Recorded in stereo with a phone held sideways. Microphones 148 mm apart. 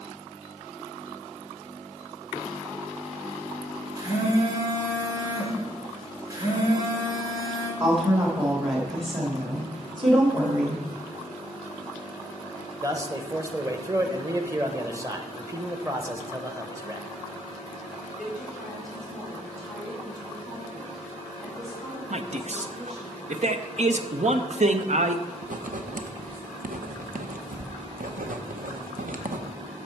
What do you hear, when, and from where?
4.0 s a phone buzzing: 25° right (ahead or behind), 2.0 m
7.8 s a woman speaking: 45° right (ahead or behind), 1.6 m
12.8 s a man speaking: 25° right (ahead or behind), 0.9 m
18.2 s a woman speaking: centre (ahead or behind), 4.5 m
22.1 s a man speaking: 55° right (ahead or behind), 0.7 m
25.4 s writing: 75° right (ahead or behind), 0.7 m